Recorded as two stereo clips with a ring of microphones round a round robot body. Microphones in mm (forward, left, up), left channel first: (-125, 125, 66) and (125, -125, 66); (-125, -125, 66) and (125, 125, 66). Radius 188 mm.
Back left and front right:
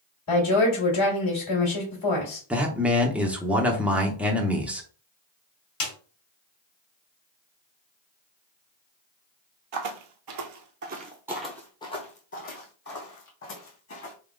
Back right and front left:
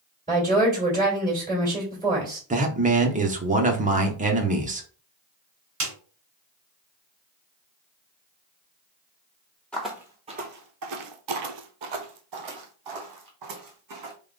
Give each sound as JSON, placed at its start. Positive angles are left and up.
{"t": 0.3, "sound": "a woman speaking", "azimuth_deg": 115, "distance_m": 2.5}
{"t": 2.5, "sound": "a man speaking", "azimuth_deg": 35, "distance_m": 0.8}
{"t": 5.8, "sound": "a snare drum", "azimuth_deg": 85, "distance_m": 2.5}
{"t": 9.7, "sound": "footsteps", "azimuth_deg": -50, "distance_m": 0.8}